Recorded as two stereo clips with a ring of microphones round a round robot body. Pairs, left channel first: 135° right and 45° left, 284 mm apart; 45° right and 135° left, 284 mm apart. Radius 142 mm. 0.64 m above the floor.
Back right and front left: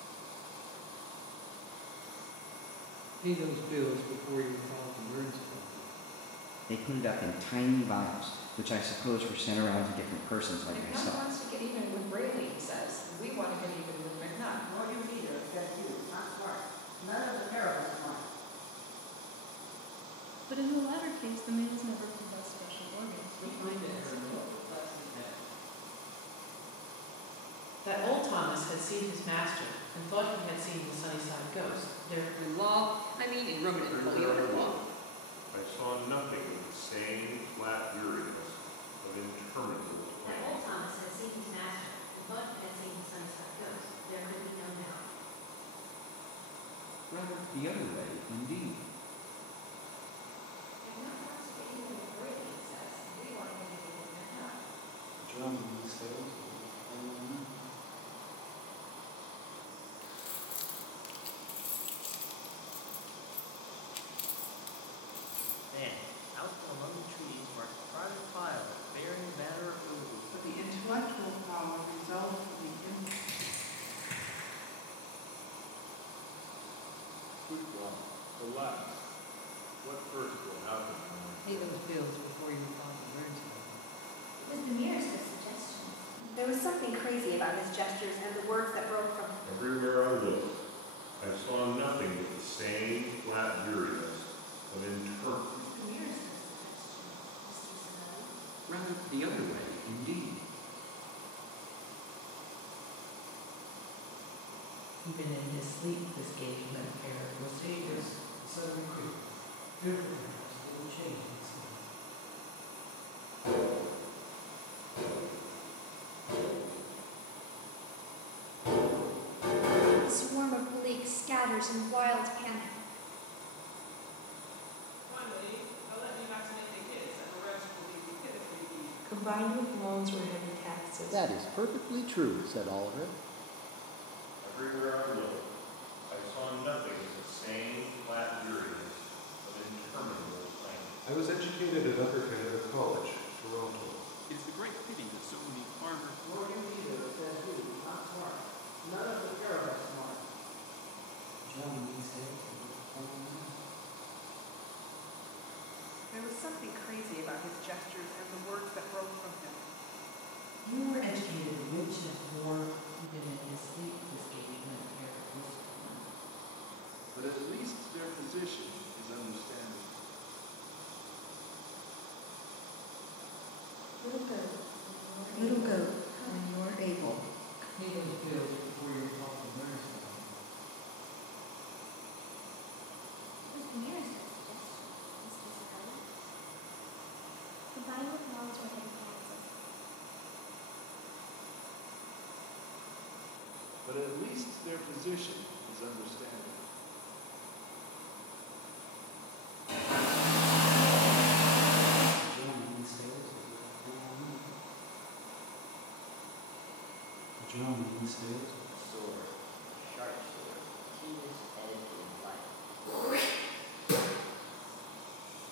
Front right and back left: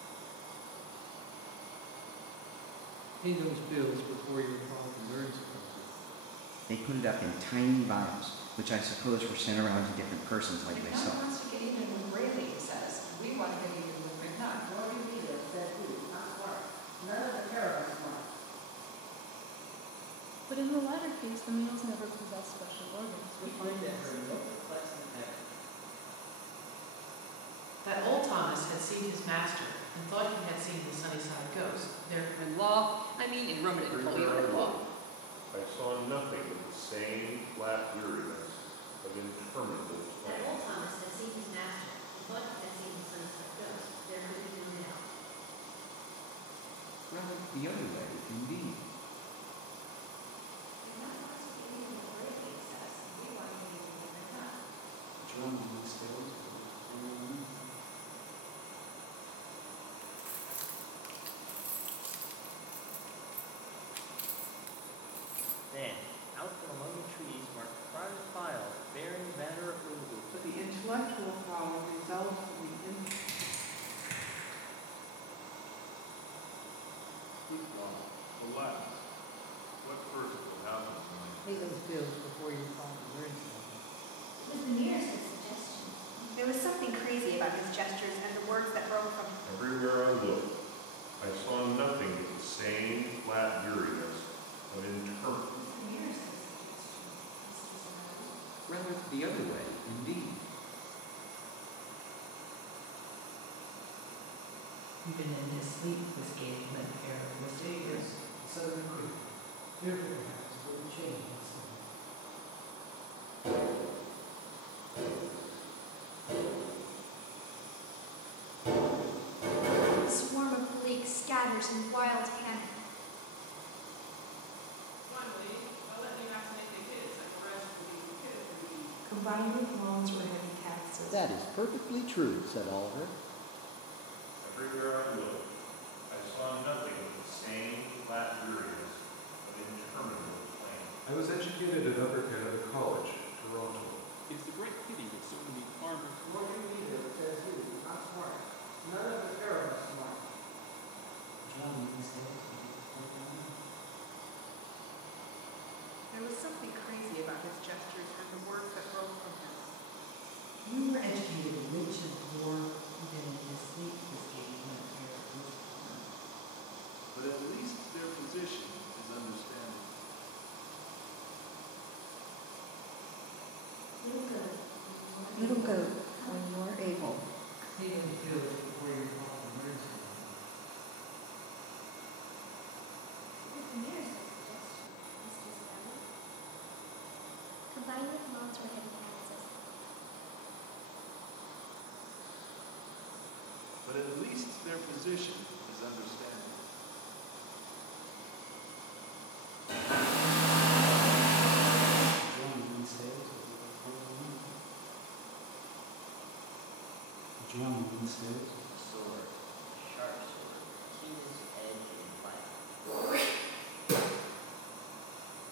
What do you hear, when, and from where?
3.2 s a man speaking: 100° left, 1.4 m
6.7 s a man speaking: 170° left, 0.7 m
10.7 s a woman speaking: 140° left, 3 m
14.7 s a man speaking: 165° right, 4.5 m
20.5 s a woman speaking: 65° left, 1.0 m
23.4 s a man speaking: 155° right, 4.5 m
27.8 s a woman speaking: 160° left, 2.5 m
32.4 s a man speaking: 100° left, 1.1 m
33.8 s a man speaking: 150° right, 2 m
40.2 s a woman speaking: 165° right, 2.0 m
47.1 s a man speaking: 85° right, 0.9 m
50.8 s a woman speaking: 155° left, 2.0 m
55.2 s a man speaking: 130° left, 2 m
60.0 s keys jangling: 155° right, 0.5 m
65.7 s a man speaking: 130° right, 1.1 m
70.3 s a woman speaking: 140° right, 1.7 m
73.1 s crushing: 155° left, 3 m
77.5 s a man speaking: 25° right, 1.4 m
81.5 s a man speaking: 125° right, 1.0 m
84.4 s a woman speaking: 110° right, 3.5 m
86.4 s a woman speaking: 150° left, 1.7 m
89.5 s a man speaking: 105° left, 2.5 m
95.4 s a woman speaking: 175° left, 4.5 m
98.7 s a man speaking: 5° left, 1.3 m
105.0 s a woman speaking: 170° left, 3 m
107.6 s a man speaking: 150° right, 4 m
113.4 s tapping: 160° right, 4 m
120.0 s a woman speaking: 15° right, 1.2 m
125.1 s a woman speaking: 90° right, 3 m
129.1 s a woman speaking: 135° left, 2.5 m
131.1 s a man speaking: 5° right, 0.5 m
134.4 s a man speaking: 75° right, 4 m
141.1 s a man speaking: 80° right, 1.8 m
144.3 s a man speaking: 105° right, 0.9 m
146.2 s a man speaking: 165° left, 2 m
151.4 s a man speaking: 25° right, 4 m
156.1 s a woman speaking: 135° left, 1.2 m
160.7 s a woman speaking: 175° right, 4 m
163.0 s a woman speaking: 165° right, 4 m
167.2 s a man speaking: 5° right, 1.3 m
174.0 s a woman speaking: 80° right, 2.5 m
175.4 s a woman speaking: 150° right, 1.1 m
177.8 s a man speaking: 150° left, 3.5 m
183.4 s a woman speaking: 150° right, 3 m
187.7 s a woman speaking: 115° left, 1.3 m
193.9 s a man speaking: 110° left, 1.2 m
199.7 s a hair dryer: 100° right, 4.5 m
202.2 s a man speaking: 165° right, 2.5 m
207.4 s a man speaking: 70° left, 1.7 m
208.7 s a man speaking: 125° left, 1.6 m
212.8 s throat clearing: 175° right, 4 m